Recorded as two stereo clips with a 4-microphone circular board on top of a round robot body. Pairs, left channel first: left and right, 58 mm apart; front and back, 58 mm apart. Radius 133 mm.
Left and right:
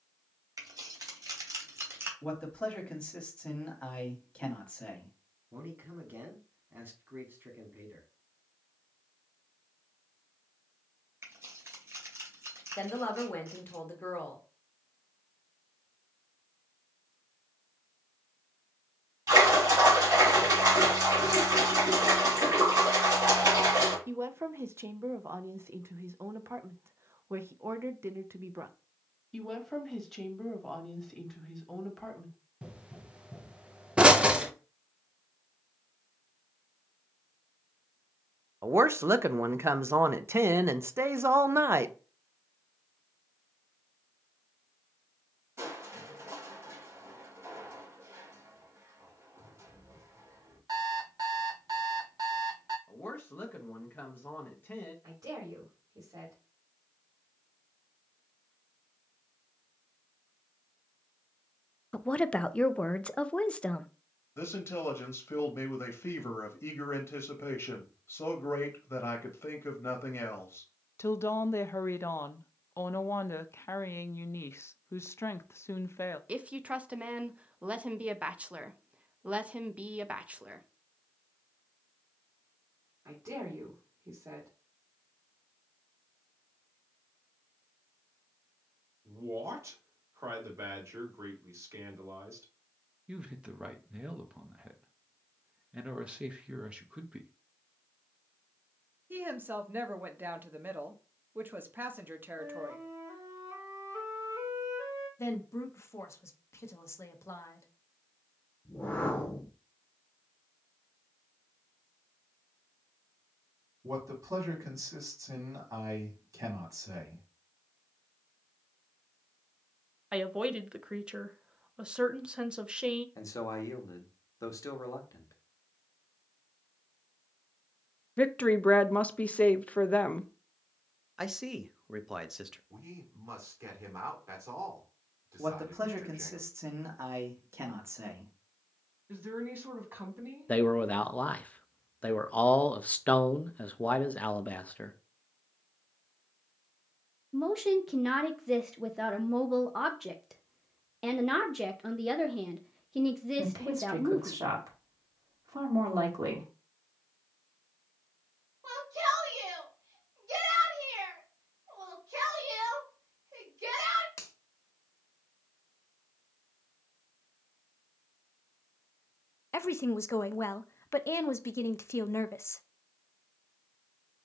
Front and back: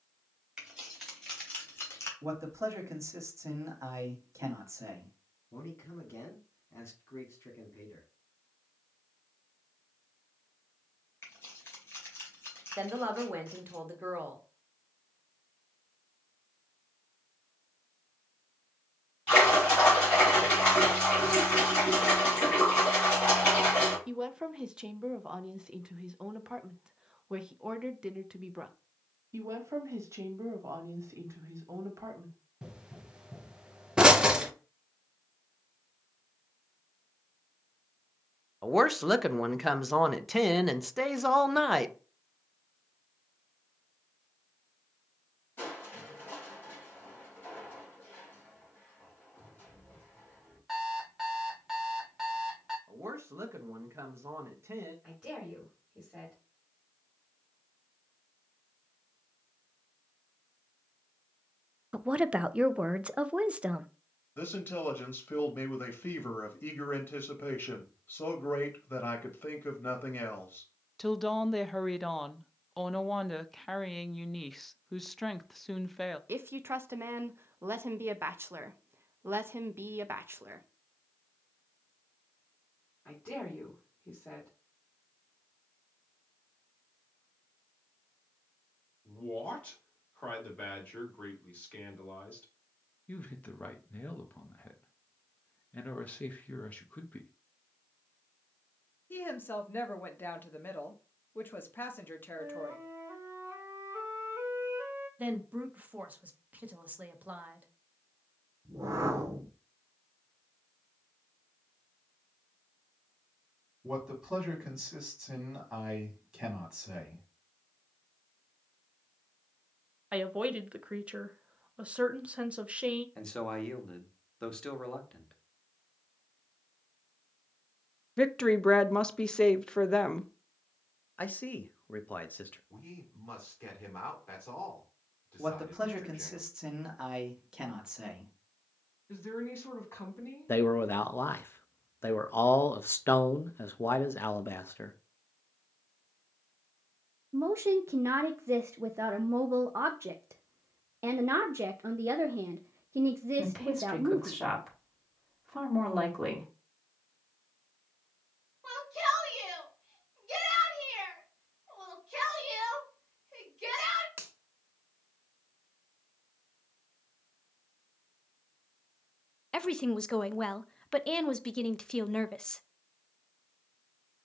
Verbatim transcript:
What the pleasure consists in, I cannot say. Won't he come again? Asked grief stricken Peter. Then the lover went and told the girl. He went from his chamber of audience into his own apartment, where he ordered dinner to be brought. He went from his chamber of audience into his own apartment. A worse looking one comes on at ten and stays all night. A worse looking one comes on at ten. I dare you, he said. But what about your words of wisdom? This intelligence filled me with a fever of eager anticipation, so great that I could think of nothing else. Till dawn they hurried on, Onawandah carrying Eunice, whose strength soon failed. If you trust a man, let him be a bachelor. Let him be a bachelor. I dare you, he said. What? Cried the Badger, greatly scandalized. You've hit the right nail upon the head, and are as safe here as you could be. He himself never went down to the middle, which was passenger territory. Then brute force was pitilessly applied. What the pleasure consists in, I cannot say. I avoided the creature, a certain sense of shame. And so I yielded, though still reluctant. Victory bread must be saved for them. I see, replied Sister. We must get him out, that's all. What the pleasure consists in, I cannot say. Is there any sort of company? They were without life. They were all of stone as white as alabaster. Motion cannot exist without a mobile object, and an object, on the other hand, can exist in without movement. Pastry cook's shop. Far more likely. We'll kill you! Get out here! We'll kill you! Get out! Everything was going well, but Anne was beginning to feel nervous.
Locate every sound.
0.6 s keys jangling: 100° right, 2.0 m; by 2.1 s 35° right, 1.6 m
2.2 s a man speaking: 160° left, 1.5 m
5.5 s a man speaking: 40° right, 1.8 m
11.2 s keys jangling: 50° right, 2.5 m
12.8 s a woman speaking: 135° left, 1.4 m
19.3 s a splash: 70° right, 2.5 m
24.1 s a woman speaking: 110° right, 0.6 m
29.3 s a woman speaking: 175° left, 1.4 m
32.6 s a pop: 130° right, 0.9 m
38.6 s a woman speaking: 90° right, 0.5 m
45.6 s crushing: 60° right, 3 m
50.7 s an alarm clock: 95° right, 0.6 m
52.9 s a woman speaking: 145° left, 0.9 m
55.0 s a woman speaking: 95° right, 2 m
61.9 s a woman speaking: 135° left, 0.6 m
64.4 s a man speaking: 55° left, 1.1 m
71.0 s a woman speaking: 85° left, 0.6 m
76.3 s a woman speaking: 150° right, 0.6 m
83.0 s a woman speaking: 60° right, 1.9 m
89.0 s a man speaking: 65° right, 2.0 m
93.1 s a man speaking: 35° right, 0.8 m
99.1 s a woman speaking: 40° right, 0.9 m
102.4 s a flute: 125° right, 1.2 m
105.2 s a woman speaking: 120° left, 1.0 m
108.7 s a whoosh: 155° left, 0.6 m
113.8 s a man speaking: 95° right, 2.5 m
120.1 s a woman speaking: 145° right, 0.7 m
123.2 s a man speaking: 75° left, 1.1 m
128.2 s a woman speaking: 60° left, 0.6 m
131.2 s a man speaking: 15° right, 0.7 m
132.7 s a man speaking: 60° right, 2 m
135.4 s a man speaking: 105° right, 1.4 m
139.1 s a woman speaking: 45° right, 2 m
140.5 s a man speaking: 30° left, 0.5 m
147.3 s a woman speaking: 175° right, 0.5 m
153.4 s a woman speaking: 90° right, 1.9 m
158.6 s a shout: 85° right, 3 m
164.2 s a finger snap: 130° left, 1.3 m
169.5 s a woman speaking: 75° left, 0.5 m